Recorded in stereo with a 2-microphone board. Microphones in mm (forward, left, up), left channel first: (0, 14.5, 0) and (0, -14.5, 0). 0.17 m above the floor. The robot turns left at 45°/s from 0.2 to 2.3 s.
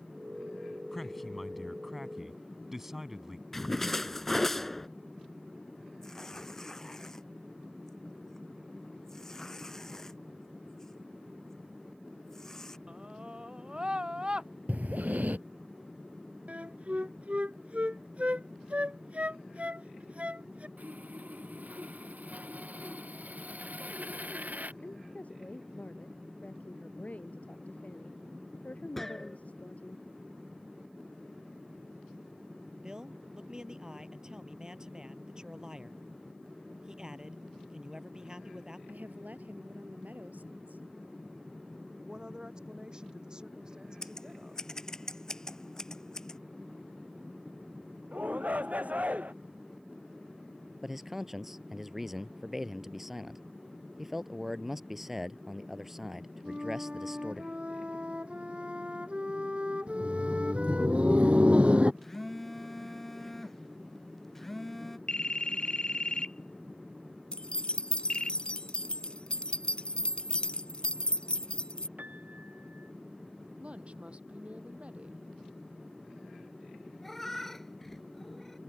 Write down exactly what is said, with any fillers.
Cracky, my dear, cracky. Decidedly. Bill, look me in the eye and tell me man to man that you're a liar. He added, can you ever be happy with that? I have let him out on the meadow since. What other explanation did the circumstances admit of? But his conscience and his reason forbade him to be silent. He felt a word must be said on the other side to redress the distorted. Lunch must be nearly ready.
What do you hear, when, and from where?
0.9 s a man speaking: 10° left (ahead or behind); by 3.4 s 10° right (ahead or behind)
3.5 s a splash: 10° left (ahead or behind)
6.0 s tearing paper: 15° left (ahead or behind)
12.9 s a scream: 30° right (ahead or behind)
14.7 s breathing: 80° right
16.5 s a flute: 55° right (ahead or behind)
20.8 s sawing: 70° right (ahead or behind)
24.8 s a woman speaking: 55° left (ahead or behind)
29.0 s a gunshot: 10° left (ahead or behind)
32.8 s a man speaking: 25° right (ahead or behind)
38.9 s a woman speaking: 70° right (ahead or behind)
42.0 s a woman speaking: 30° right (ahead or behind)
44.0 s scissors: 20° left (ahead or behind)
48.1 s a shout: 55° right (ahead or behind)
50.8 s a man speaking: 10° right (ahead or behind)
56.4 s a flute: 40° right (ahead or behind)
59.9 s laughter: 45° right (ahead or behind)
62.0 s a phone buzzing: 10° left (ahead or behind)
65.1 s a phone ringing: 35° left (ahead or behind)
67.3 s keys jangling: 40° left (ahead or behind)
72.0 s a piano: 90° right
73.6 s a woman speaking: 45° right (ahead or behind)
77.0 s a cat meowing: 10° left (ahead or behind)